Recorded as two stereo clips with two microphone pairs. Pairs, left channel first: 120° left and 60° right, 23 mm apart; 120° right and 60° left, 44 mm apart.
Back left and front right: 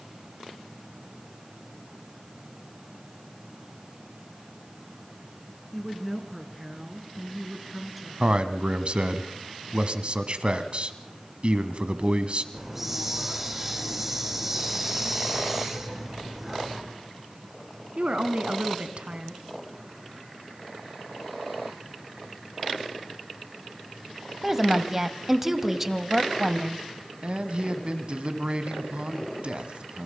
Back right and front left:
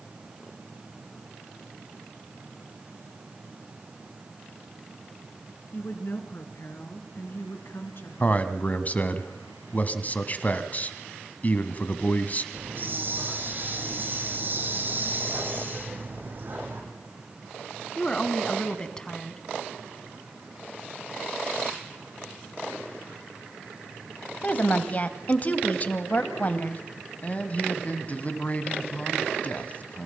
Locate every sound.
5.7 s a woman speaking: 150° right, 3.5 m
8.2 s a man speaking: 80° right, 1.8 m
12.5 s a hiss: 20° left, 3.5 m
18.0 s a woman speaking: 50° right, 2 m
24.4 s a woman speaking: 125° right, 1.7 m
27.2 s a man speaking: 75° right, 2.5 m